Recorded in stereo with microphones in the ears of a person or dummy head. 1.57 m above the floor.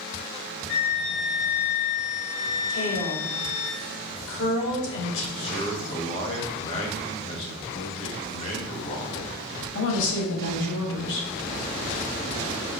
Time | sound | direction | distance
0.7 | a flute | 65° left (ahead or behind) | 1.9 m
2.7 | a woman speaking | 85° left | 1.2 m
5.4 | a man speaking | 35° left (ahead or behind) | 0.8 m
9.8 | a woman speaking | 70° left (ahead or behind) | 1.1 m